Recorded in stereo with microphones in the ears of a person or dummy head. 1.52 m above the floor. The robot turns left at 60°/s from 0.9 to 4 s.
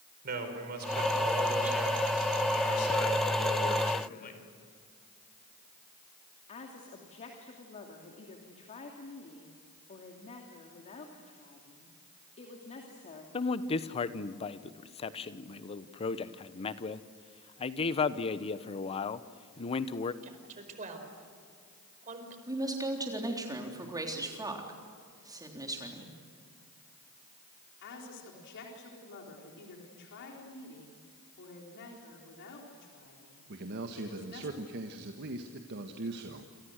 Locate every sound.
0.2 s a man speaking: 125° right, 4.5 m; by 4.5 s 45° left, 4.5 m
6.5 s a woman speaking: 40° left (ahead or behind), 2.5 m
13.3 s a man speaking: 35° left (ahead or behind), 1.0 m
20.2 s a woman speaking: 40° right (ahead or behind), 5 m
22.5 s a woman speaking: 20° right (ahead or behind), 3.5 m
27.8 s a woman speaking: 65° left (ahead or behind), 4 m
33.5 s a man speaking: 55° right (ahead or behind), 1.6 m